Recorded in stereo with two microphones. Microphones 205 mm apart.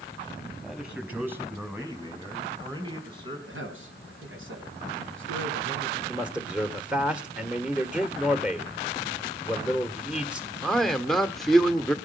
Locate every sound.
0.6 s a man speaking: 5° right (ahead or behind), 4 m; by 3.4 s 25° right (ahead or behind), 5.5 m
3.5 s a man speaking: 80° right, 4.5 m
6.1 s a man speaking: 5° right (ahead or behind), 1.3 m
10.6 s a man speaking: centre (ahead or behind), 1.2 m